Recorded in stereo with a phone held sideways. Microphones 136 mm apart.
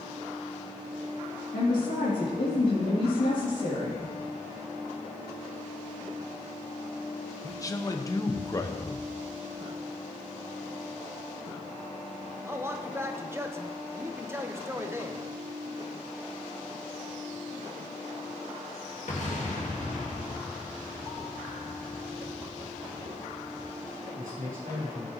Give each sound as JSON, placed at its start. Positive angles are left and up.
{"t": 1.5, "sound": "a woman speaking", "side_deg": 85, "distance_m": 2.5}
{"t": 7.4, "sound": "a man speaking", "side_deg": 25, "distance_m": 0.7}
{"t": 12.4, "sound": "a man speaking", "side_deg": -20, "distance_m": 0.8}
{"t": 19.1, "sound": "an explosion", "side_deg": 60, "distance_m": 1.5}
{"t": 24.1, "sound": "a man speaking", "side_deg": -85, "distance_m": 2.5}